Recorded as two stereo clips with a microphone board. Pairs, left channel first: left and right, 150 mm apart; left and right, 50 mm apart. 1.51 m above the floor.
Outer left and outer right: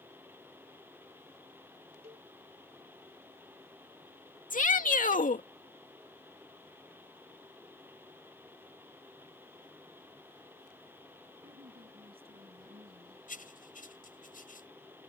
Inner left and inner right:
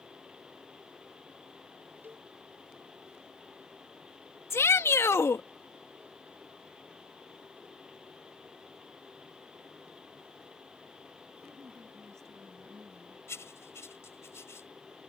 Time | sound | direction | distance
2.0 | a cowbell | 45° right (ahead or behind) | ?
4.5 | a shout | 60° left (ahead or behind) | ?
11.4 | a woman speaking | 85° right | ?
13.3 | writing | 65° left (ahead or behind) | ?